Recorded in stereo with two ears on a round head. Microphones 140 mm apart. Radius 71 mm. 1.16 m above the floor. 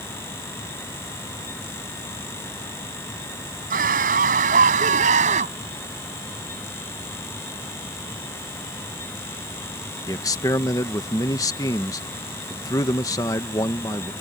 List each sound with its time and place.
3.7 s a scream: 55° right (ahead or behind); by 5.5 s 45° right (ahead or behind)
10.1 s a man speaking: 20° left (ahead or behind)